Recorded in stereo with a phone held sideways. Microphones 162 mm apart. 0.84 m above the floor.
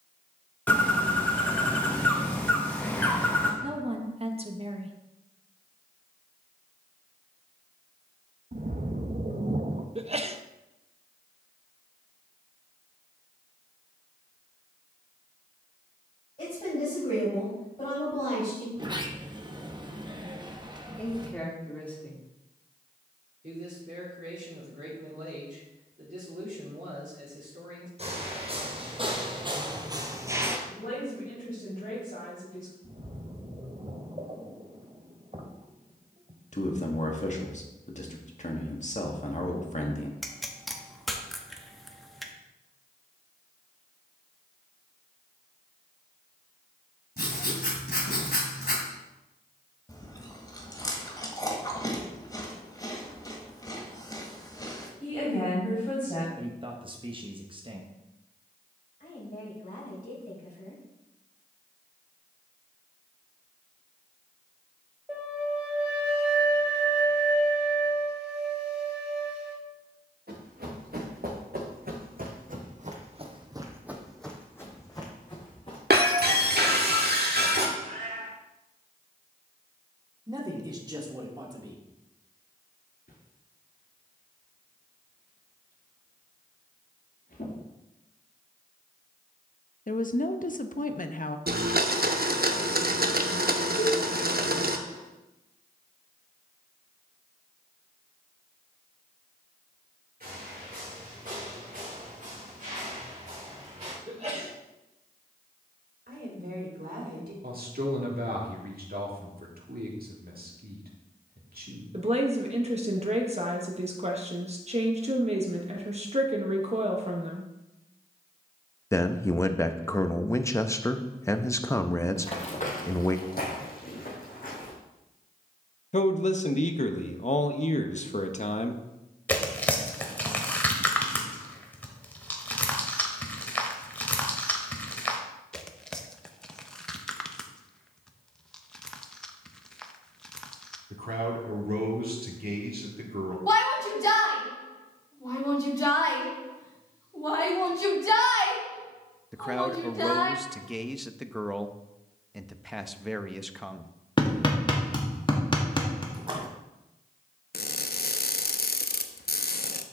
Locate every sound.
0.7 s a bird: 10° left (ahead or behind), 1.2 m
3.6 s a woman speaking: 40° right (ahead or behind), 0.9 m
8.5 s a splash: 55° right (ahead or behind), 0.6 m
9.9 s a sneeze: 40° right (ahead or behind), 0.6 m
16.4 s a woman speaking: 40° left (ahead or behind), 5 m
18.8 s a sliding door: 30° right (ahead or behind), 0.9 m
21.0 s a man speaking: 10° left (ahead or behind), 2 m
23.4 s a man speaking: 55° right (ahead or behind), 3 m
28.0 s footsteps: 40° right (ahead or behind), 2.5 m; by 30.6 s 15° right (ahead or behind), 1.1 m
30.7 s a woman speaking: 55° left (ahead or behind), 5 m
32.8 s a splash: 45° right (ahead or behind), 1.3 m
36.5 s a man speaking: 45° left (ahead or behind), 1.4 m
40.2 s a pop: centre (ahead or behind), 0.9 m
47.2 s writing: 80° left, 2.5 m
49.9 s chewing: 25° left (ahead or behind), 1.6 m
55.0 s a woman speaking: 30° left (ahead or behind), 4 m
56.4 s a man speaking: 30° right (ahead or behind), 0.9 m
59.0 s a woman speaking: 55° left (ahead or behind), 4.5 m
65.1 s a flute: 10° right (ahead or behind), 2.5 m
70.3 s running footsteps: 75° right (ahead or behind), 3.5 m; by 75.8 s 35° left (ahead or behind), 2.5 m
75.9 s breaking glass: 85° right, 1.2 m
77.8 s a cat meowing: 50° right (ahead or behind), 1.3 m
80.3 s a man speaking: 25° right (ahead or behind), 1.7 m
83.1 s a whoosh: 65° left (ahead or behind), 2.5 m
89.9 s a woman speaking: 55° left (ahead or behind), 0.7 m
91.5 s a blender: 70° right (ahead or behind), 0.7 m
93.8 s a cowbell: 75° left (ahead or behind), 1.4 m
100.2 s footsteps: 65° right (ahead or behind), 4 m; by 104.0 s 35° right (ahead or behind), 4 m
104.1 s a sneeze: 45° right (ahead or behind), 3 m
106.1 s a woman speaking: 80° right, 3 m
107.4 s a man speaking: 70° right (ahead or behind), 1.9 m
111.9 s a woman speaking: 40° right (ahead or behind), 0.9 m
118.9 s a man speaking: 20° left (ahead or behind), 0.6 m
122.2 s running footsteps: 35° left (ahead or behind), 1.6 m; by 124.7 s 55° left (ahead or behind), 3.5 m
125.9 s a man speaking: 45° left (ahead or behind), 0.7 m
129.3 s tearing paper: 10° left (ahead or behind), 1.1 m
135.5 s tearing paper: 5° left (ahead or behind), 0.7 m
140.9 s a man speaking: 70° right (ahead or behind), 1.9 m
143.5 s a shout: 20° left (ahead or behind), 2 m
149.3 s a man speaking: centre (ahead or behind), 0.5 m
154.2 s hammering: 30° left (ahead or behind), 1.3 m
156.1 s a splash: 30° right (ahead or behind), 1.5 m
157.5 s crushing: 75° left (ahead or behind), 0.5 m